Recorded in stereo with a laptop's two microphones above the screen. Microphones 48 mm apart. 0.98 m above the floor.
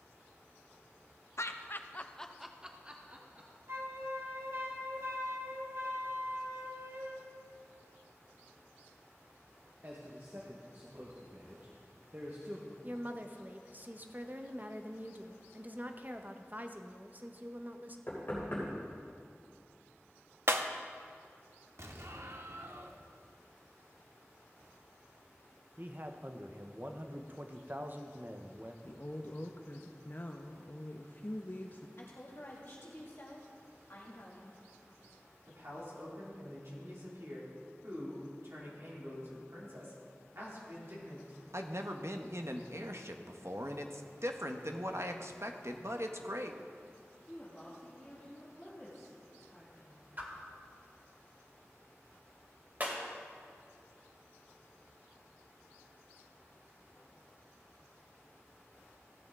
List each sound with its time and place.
1.4 s laughter: 65° left (ahead or behind), 0.8 m; by 3.5 s 35° right (ahead or behind), 1.4 m
3.7 s a flute: 55° right (ahead or behind), 1.4 m
9.8 s a man speaking: 45° right (ahead or behind), 1.1 m
12.8 s a woman speaking: 35° right (ahead or behind), 0.8 m
18.1 s knocking: 35° left (ahead or behind), 3 m
20.5 s breaking glass: 55° right (ahead or behind), 0.5 m
21.8 s an explosion: 60° right (ahead or behind), 0.8 m
25.8 s a man speaking: 40° right (ahead or behind), 0.7 m
28.8 s a woman speaking: 35° left (ahead or behind), 0.7 m
32.0 s a woman speaking: 50° left (ahead or behind), 2 m
35.5 s a man speaking: 60° right (ahead or behind), 3 m
41.5 s a man speaking: 65° right (ahead or behind), 0.9 m
47.3 s a woman speaking: centre (ahead or behind), 1.6 m
50.2 s a whoosh: 35° right (ahead or behind), 1.9 m
52.8 s breaking glass: 40° right (ahead or behind), 2.0 m